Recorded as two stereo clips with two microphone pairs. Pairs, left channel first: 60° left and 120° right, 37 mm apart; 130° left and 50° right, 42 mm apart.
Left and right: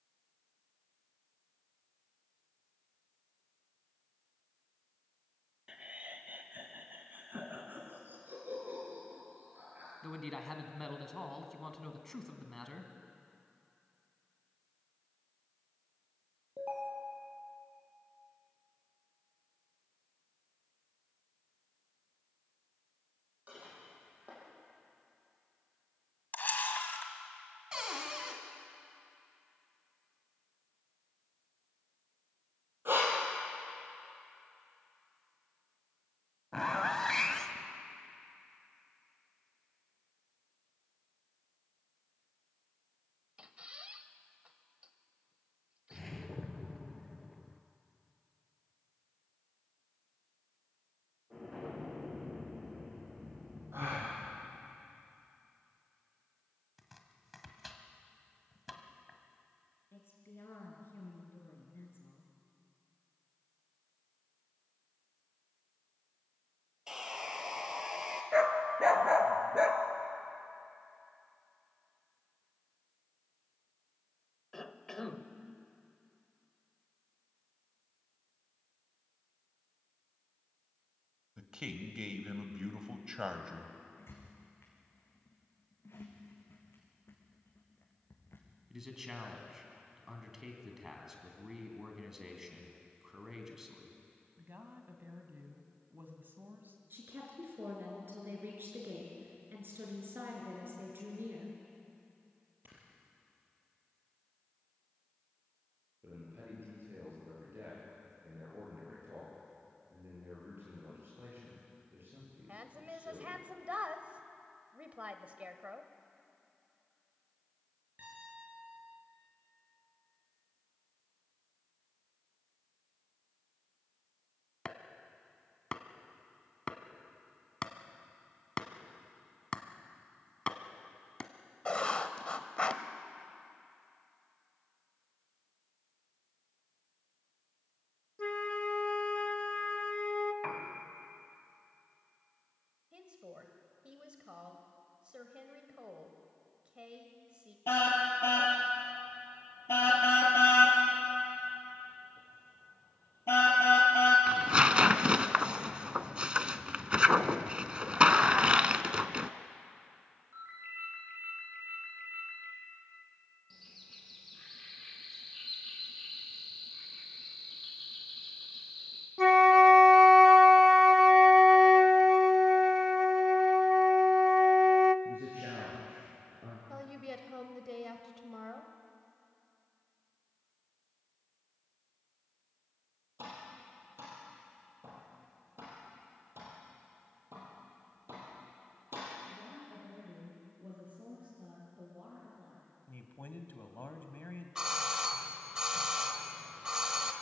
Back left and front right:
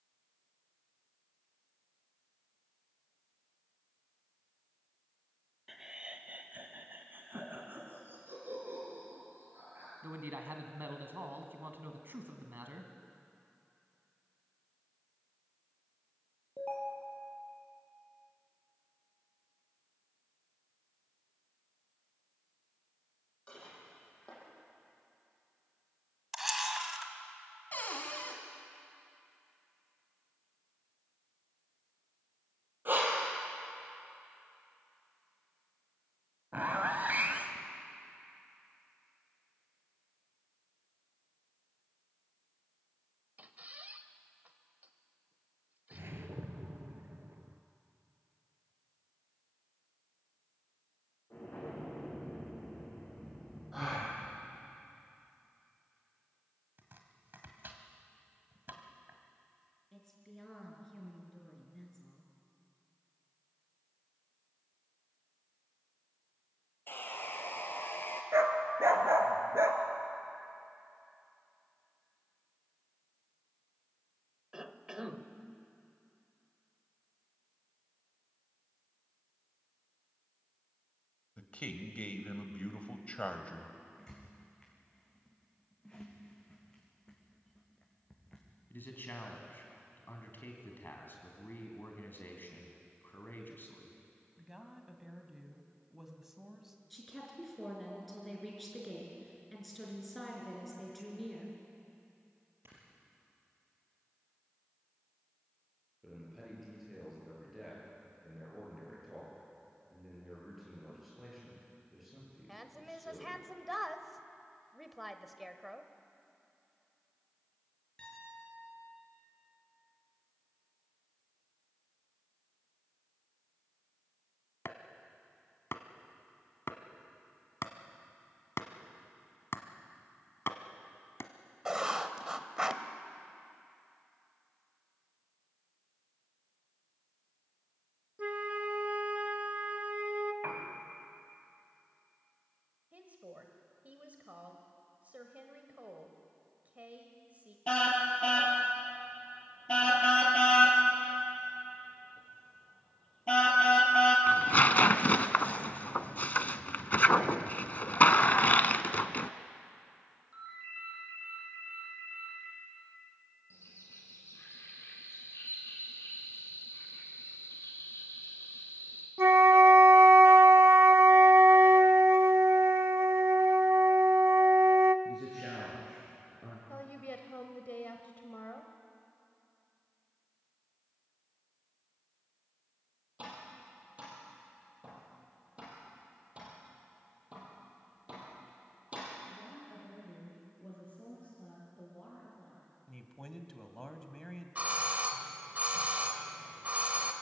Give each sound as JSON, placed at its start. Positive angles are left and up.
{"t": 5.7, "sound": "laughter", "azimuth_deg": -130, "distance_m": 0.9}
{"t": 10.0, "sound": "a man speaking", "azimuth_deg": -25, "distance_m": 2.0}
{"t": 16.6, "sound": "a ringtone", "azimuth_deg": -175, "distance_m": 4.0}
{"t": 23.5, "sound": "dishes clattering", "azimuth_deg": -170, "distance_m": 9.5}
{"t": 26.3, "sound": "a camera shutter", "azimuth_deg": 25, "distance_m": 1.5}
{"t": 27.7, "sound": "a cupboard door", "azimuth_deg": 170, "distance_m": 2.5}
{"t": 32.9, "sound": "breathing", "azimuth_deg": -95, "distance_m": 3.0}
{"t": 36.5, "sound": "a zipper", "azimuth_deg": -15, "distance_m": 1.3}
{"t": 43.4, "sound": "a squeak", "azimuth_deg": -75, "distance_m": 1.0}
{"t": 45.9, "sound": "a whoosh", "azimuth_deg": -30, "distance_m": 1.4}
{"t": 51.3, "sound": "an explosion", "azimuth_deg": 165, "distance_m": 8.0}
{"t": 53.7, "sound": "a gasp", "azimuth_deg": -135, "distance_m": 5.0}
{"t": 56.8, "sound": "chopping", "azimuth_deg": -35, "distance_m": 1.7}
{"t": 59.9, "sound": "a woman speaking", "azimuth_deg": 45, "distance_m": 4.5}
{"t": 66.9, "sound": "sawing", "azimuth_deg": 165, "distance_m": 2.0}
{"t": 68.3, "sound": "a dog barking", "azimuth_deg": -50, "distance_m": 1.9}
{"t": 74.5, "sound": "a cough", "azimuth_deg": -5, "distance_m": 1.0}
{"t": 81.4, "sound": "a man speaking", "azimuth_deg": 175, "distance_m": 1.7}
{"t": 84.0, "sound": "a squeak", "azimuth_deg": 50, "distance_m": 3.5}
{"t": 88.7, "sound": "a man speaking", "azimuth_deg": 160, "distance_m": 3.0}
{"t": 94.4, "sound": "a woman speaking", "azimuth_deg": -135, "distance_m": 2.5}
{"t": 96.9, "sound": "a woman speaking", "azimuth_deg": -145, "distance_m": 5.0}
{"t": 102.7, "sound": "snoring", "azimuth_deg": -85, "distance_m": 5.0}
{"t": 106.0, "sound": "a man speaking", "azimuth_deg": -140, "distance_m": 8.0}
{"t": 112.5, "sound": "a woman speaking", "azimuth_deg": -140, "distance_m": 1.2}
{"t": 118.0, "sound": "a piano", "azimuth_deg": -165, "distance_m": 7.0}
{"t": 124.7, "sound": "chopping", "azimuth_deg": 120, "distance_m": 1.1}
{"t": 131.7, "sound": "writing", "azimuth_deg": 15, "distance_m": 1.0}
{"t": 138.2, "sound": "a flute", "azimuth_deg": 0, "distance_m": 0.7}
{"t": 140.4, "sound": "a piano", "azimuth_deg": -35, "distance_m": 2.5}
{"t": 142.9, "sound": "a woman speaking", "azimuth_deg": -75, "distance_m": 1.5}
{"t": 147.7, "sound": "a car horn", "azimuth_deg": 60, "distance_m": 4.0}
{"t": 154.3, "sound": "tearing paper", "azimuth_deg": 175, "distance_m": 0.6}
{"t": 160.3, "sound": "a ringtone", "azimuth_deg": -115, "distance_m": 7.5}
{"t": 163.5, "sound": "a bird", "azimuth_deg": 145, "distance_m": 3.5}
{"t": 169.2, "sound": "a flute", "azimuth_deg": -40, "distance_m": 0.6}
{"t": 175.1, "sound": "a man speaking", "azimuth_deg": -140, "distance_m": 4.0}
{"t": 176.7, "sound": "a woman speaking", "azimuth_deg": 140, "distance_m": 1.1}
{"t": 183.2, "sound": "tapping", "azimuth_deg": -115, "distance_m": 5.5}
{"t": 189.3, "sound": "a woman speaking", "azimuth_deg": -175, "distance_m": 7.0}
{"t": 192.9, "sound": "a man speaking", "azimuth_deg": 50, "distance_m": 1.8}
{"t": 194.6, "sound": "a doorbell", "azimuth_deg": -60, "distance_m": 1.5}